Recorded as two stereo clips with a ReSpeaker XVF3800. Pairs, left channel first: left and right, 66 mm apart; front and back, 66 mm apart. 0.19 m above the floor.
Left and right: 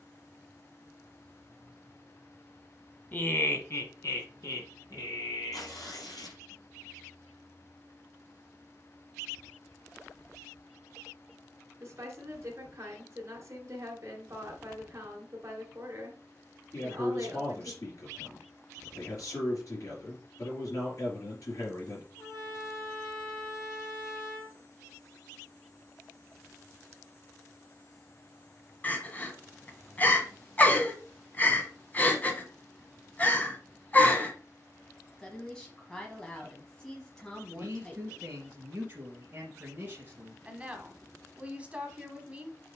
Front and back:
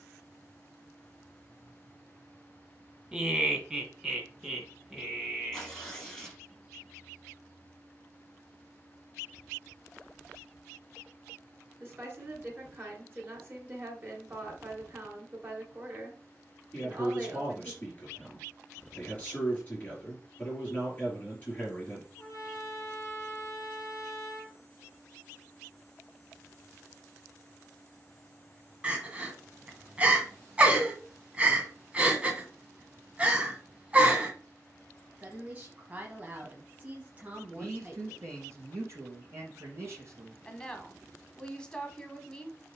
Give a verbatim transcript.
The spices of different kinds did not seem to have been bought by the pound, but by the quarter. He had heard his father speak of him. They had served together, but it was now evident to Harry that Suddenly she cried aloud and seized Tom more tightly. These two things mutually and perniciously. And now, will you stop here with me?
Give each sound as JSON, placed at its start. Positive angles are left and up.
{"t": 3.1, "sound": "laughter", "azimuth_deg": 115, "distance_m": 1.1}
{"t": 5.5, "sound": "tearing paper", "azimuth_deg": 80, "distance_m": 4.0}
{"t": 11.8, "sound": "a woman speaking", "azimuth_deg": -130, "distance_m": 2.5}
{"t": 16.7, "sound": "a man speaking", "azimuth_deg": 65, "distance_m": 4.0}
{"t": 22.2, "sound": "a trumpet", "azimuth_deg": 40, "distance_m": 5.5}
{"t": 28.8, "sound": "crying", "azimuth_deg": 130, "distance_m": 1.4}
{"t": 35.2, "sound": "a woman speaking", "azimuth_deg": 155, "distance_m": 1.1}
{"t": 37.5, "sound": "a man speaking", "azimuth_deg": -145, "distance_m": 2.0}
{"t": 40.5, "sound": "a woman speaking", "azimuth_deg": -55, "distance_m": 1.3}